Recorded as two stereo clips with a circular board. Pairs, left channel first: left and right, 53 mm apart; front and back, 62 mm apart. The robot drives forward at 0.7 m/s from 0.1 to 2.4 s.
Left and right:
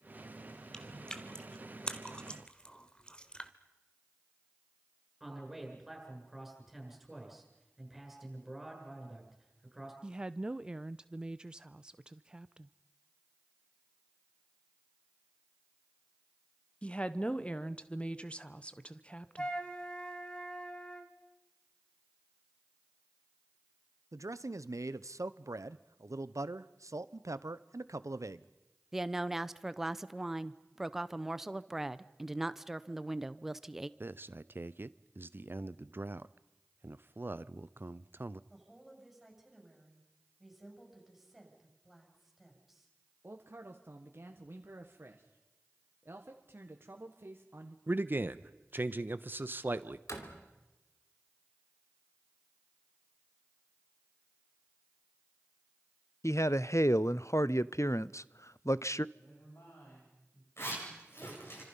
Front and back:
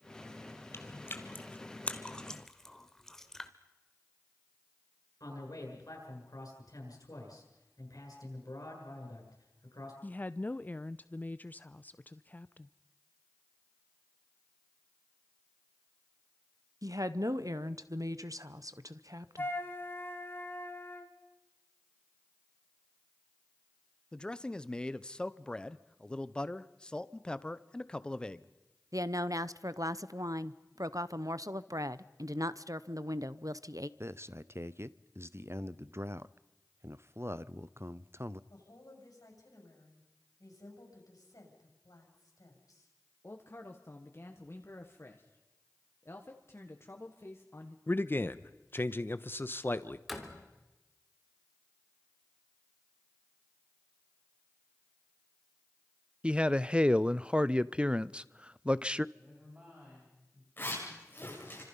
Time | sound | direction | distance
0.7 | chewing | 20° left | 1.9 m
5.2 | a man speaking | 5° right | 7.5 m
10.0 | a woman speaking | 30° right | 0.5 m
16.8 | a woman speaking | 160° left | 1.0 m
19.4 | a flute | 25° left | 1.9 m
24.1 | a man speaking | 75° right | 0.8 m
28.9 | a woman speaking | 175° right | 0.7 m
34.0 | a man speaking | 135° right | 0.6 m
38.5 | a woman speaking | straight ahead | 7.5 m
43.2 | a man speaking | 45° right | 1.6 m
47.9 | a man speaking | 45° right | 0.9 m
50.1 | a door slam | 90° left | 2.5 m
56.2 | a man speaking | 105° left | 0.5 m
59.1 | a woman speaking | 110° left | 9 m
60.6 | a zipper | 55° left | 9 m